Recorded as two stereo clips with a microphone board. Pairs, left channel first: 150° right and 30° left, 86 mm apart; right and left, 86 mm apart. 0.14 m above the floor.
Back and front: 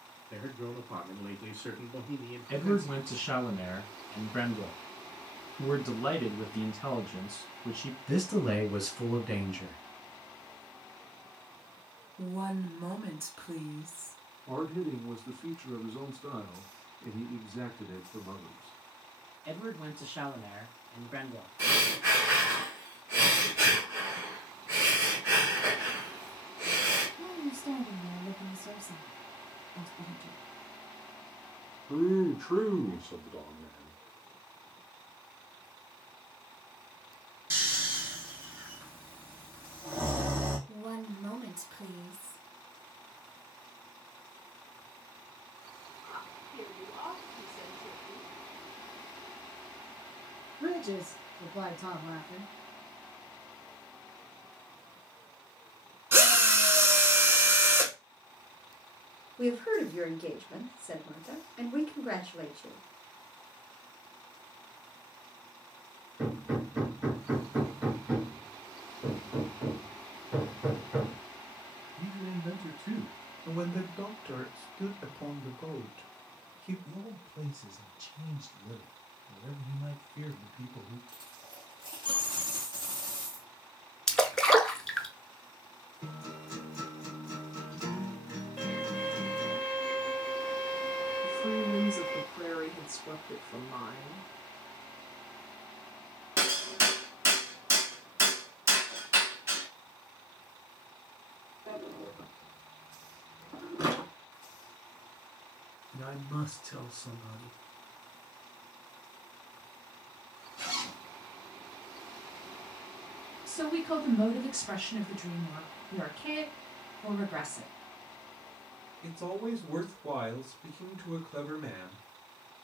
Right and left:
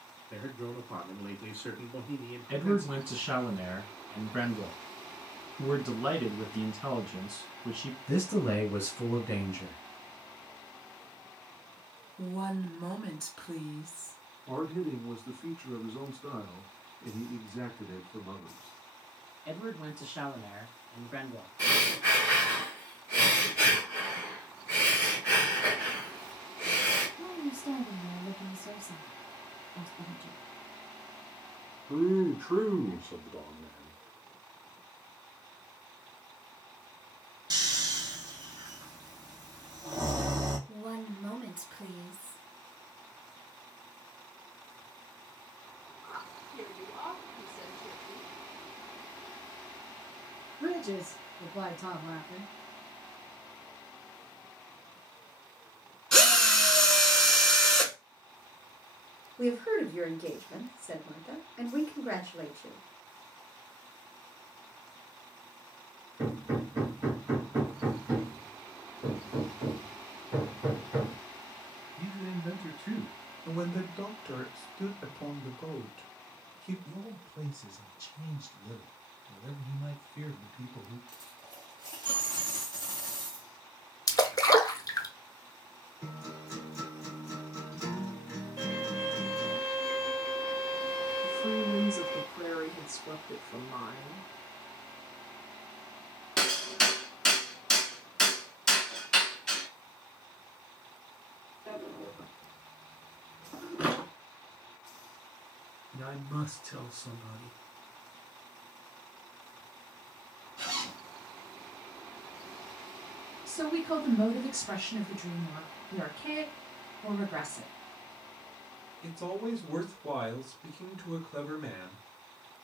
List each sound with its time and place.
0.3 s a man speaking: 55° left, 1.4 m
2.5 s a man speaking: 150° left, 1.9 m
8.1 s a man speaking: 65° right, 1.3 m
12.2 s a woman speaking: 10° right, 1.3 m
14.5 s a man speaking: 25° left, 1.9 m
19.4 s a man speaking: 45° left, 1.1 m
21.6 s breathing: 70° left, 2.5 m
27.2 s a woman speaking: 50° left, 1.1 m
31.9 s a man speaking: 120° left, 1.7 m
37.5 s snoring: 90° left, 0.9 m
40.7 s a woman speaking: 20° left, 2 m
46.0 s a woman speaking: 30° left, 2 m
50.6 s a man speaking: 55° left, 1.7 m
56.1 s a drill: 10° right, 0.5 m
59.4 s a woman speaking: 95° left, 1.5 m
66.2 s hammering: 90° left, 1.7 m
72.0 s a man speaking: 15° left, 2 m
73.5 s a man speaking: 10° left, 1.2 m
76.8 s a man speaking: 40° left, 2.0 m
81.1 s a dropped coin: 55° left, 1.3 m
84.1 s a splash: 70° right, 0.6 m
86.0 s a guitar: 50° left, 1.7 m
88.6 s a violin: 135° left, 1.1 m
91.2 s a woman speaking: 105° right, 1.2 m
96.4 s hammering: 10° right, 0.6 m
101.7 s a drawer: 25° left, 0.9 m
105.9 s a man speaking: 150° left, 1.2 m
110.6 s a zipper: 60° left, 1.8 m
113.5 s a woman speaking: 100° left, 1.9 m
119.0 s a man speaking: straight ahead, 1.7 m